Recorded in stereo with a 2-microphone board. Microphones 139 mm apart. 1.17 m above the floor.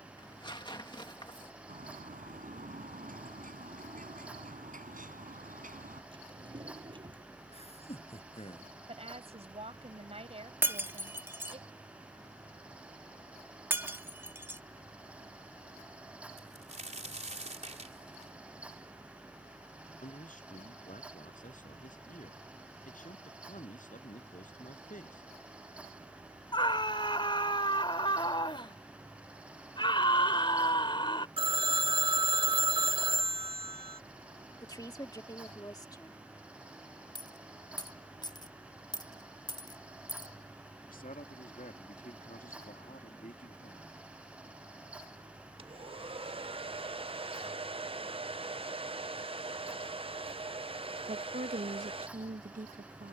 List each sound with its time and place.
0.2 s tearing paper: 35° left (ahead or behind)
1.7 s a bird: 75° right (ahead or behind)
6.1 s a drawer: 35° right (ahead or behind)
7.5 s laughter: 45° left (ahead or behind)
8.9 s a woman speaking: 45° right (ahead or behind)
10.6 s breaking glass: 15° right (ahead or behind)
16.4 s a crack: 55° right (ahead or behind)
20.0 s a man speaking: 65° left (ahead or behind)
26.5 s a scream: 35° left (ahead or behind)
31.4 s a phone ringing: 40° right (ahead or behind)
34.6 s a woman speaking: 30° left (ahead or behind)
37.1 s a dropped coin: 30° left (ahead or behind)
40.9 s a man speaking: 80° left
45.6 s a hair dryer: 40° right (ahead or behind)
51.1 s a woman speaking: 75° right (ahead or behind)